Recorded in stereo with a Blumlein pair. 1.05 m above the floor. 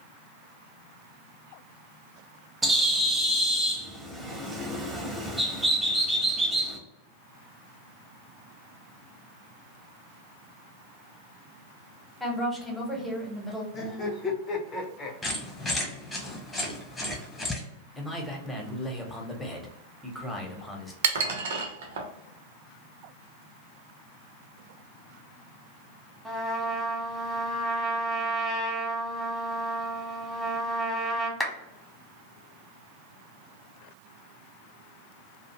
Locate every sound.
2.6 s a bird: 5° right, 0.8 m
12.2 s a woman speaking: 10° left, 1.0 m
13.7 s laughter: 25° left, 0.9 m
15.2 s a squeak: 10° left, 1.0 m
17.9 s a man speaking: 5° left, 0.9 m
21.0 s dishes clattering: 60° right, 0.6 m
26.2 s a trumpet: straight ahead, 0.9 m
31.4 s a clap: 15° left, 1.1 m